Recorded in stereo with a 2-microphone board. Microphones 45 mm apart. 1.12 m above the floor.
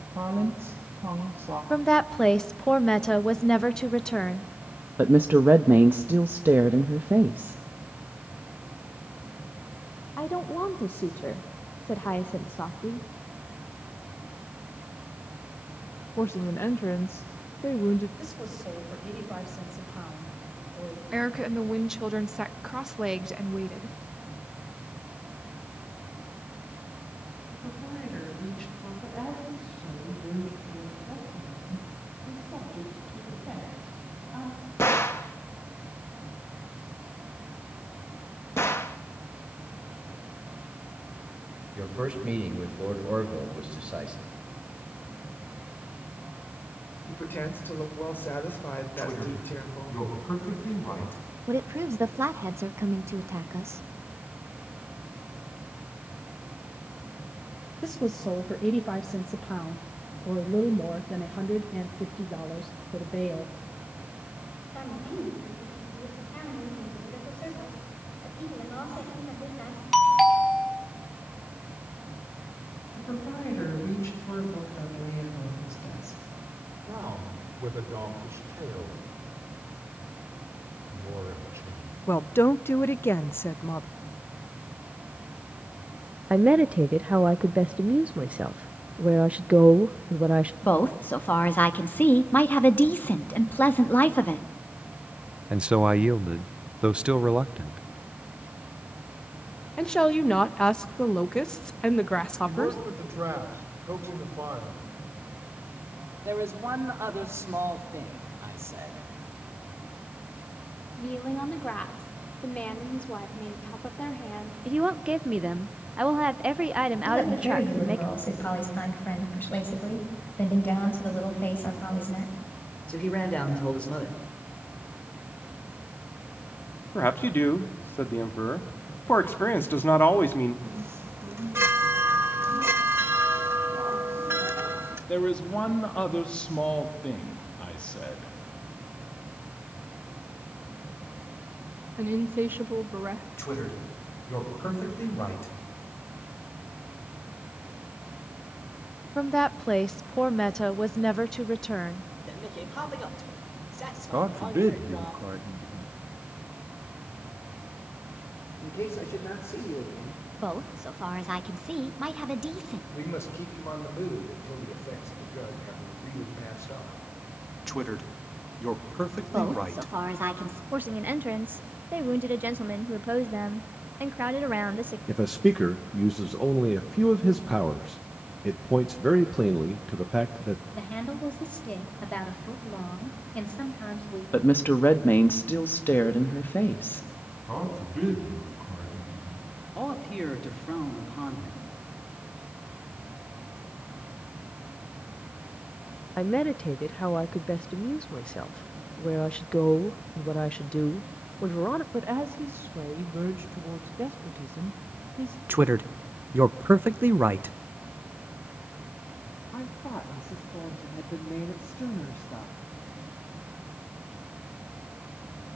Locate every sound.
0.1 s a woman speaking: 65° right (ahead or behind), 2.5 m
1.7 s a woman speaking: 15° left (ahead or behind), 1.1 m
5.0 s a woman speaking: 50° right (ahead or behind), 0.9 m
10.2 s a woman speaking: 50° left (ahead or behind), 1.3 m
16.2 s a woman speaking: 65° left (ahead or behind), 0.8 m
18.2 s a woman speaking: 5° right (ahead or behind), 6 m
21.1 s a woman speaking: 10° right (ahead or behind), 1.3 m
27.5 s a woman speaking: 15° left (ahead or behind), 6.5 m
29.0 s a woman speaking: 5° left (ahead or behind), 7.5 m
34.8 s a gunshot: 70° left (ahead or behind), 1.5 m
41.8 s a man speaking: 20° right (ahead or behind), 5.5 m
47.1 s a woman speaking: 50° left (ahead or behind), 5 m
49.0 s a man speaking: 50° left (ahead or behind), 8 m
51.5 s a woman speaking: 75° right (ahead or behind), 1.2 m
57.8 s a woman speaking: 10° left (ahead or behind), 1.7 m
64.7 s a woman speaking: 30° left (ahead or behind), 6.5 m
69.9 s a doorbell: 5° left (ahead or behind), 3 m
72.9 s a woman speaking: 85° left, 8 m
76.8 s a man speaking: 85° right, 6 m
82.1 s a woman speaking: 55° left (ahead or behind), 0.6 m
86.3 s a woman speaking: 30° right (ahead or behind), 0.6 m
90.6 s a woman speaking: 45° left (ahead or behind), 1.7 m
95.5 s a man speaking: 25° right (ahead or behind), 0.6 m
99.8 s a woman speaking: 20° left (ahead or behind), 1.3 m
102.5 s a man speaking: 80° right, 5 m
106.2 s a man speaking: 75° right (ahead or behind), 3.5 m
111.0 s a woman speaking: 30° left (ahead or behind), 3 m
114.7 s a woman speaking: 25° right (ahead or behind), 0.9 m
117.0 s a woman speaking: 45° left (ahead or behind), 7.5 m
122.9 s a man speaking: 30° left (ahead or behind), 3 m
127.0 s a man speaking: 55° left (ahead or behind), 1.8 m
130.6 s a chime: 65° right (ahead or behind), 1.7 m
135.1 s a man speaking: 25° left (ahead or behind), 1.9 m
142.0 s a woman speaking: 50° right (ahead or behind), 1.5 m
143.4 s a man speaking: 70° left (ahead or behind), 7 m
149.2 s a woman speaking: 10° left (ahead or behind), 0.6 m
152.3 s a man speaking: 5° left (ahead or behind), 4.5 m
154.1 s a man speaking: 75° right (ahead or behind), 1.5 m
158.6 s a man speaking: 70° left (ahead or behind), 3.5 m
160.4 s a woman speaking: 15° right (ahead or behind), 1.5 m
162.9 s a man speaking: 85° left, 5 m
167.7 s a man speaking: centre (ahead or behind), 1.9 m
169.3 s a woman speaking: 60° right (ahead or behind), 2.5 m
170.7 s a woman speaking: 45° right (ahead or behind), 1.3 m
175.1 s a man speaking: 5° right (ahead or behind), 1.2 m
180.7 s a woman speaking: 30° left (ahead or behind), 3 m
184.3 s a woman speaking: 50° left (ahead or behind), 1.8 m
187.5 s a man speaking: 5° left (ahead or behind), 8 m
189.8 s a man speaking: 5° left (ahead or behind), 3.5 m
196.2 s a woman speaking: 20° left (ahead or behind), 0.6 m
201.9 s a woman speaking: 60° right (ahead or behind), 1.3 m
205.5 s a man speaking: 50° right (ahead or behind), 0.6 m
209.5 s a woman speaking: 55° left (ahead or behind), 2.5 m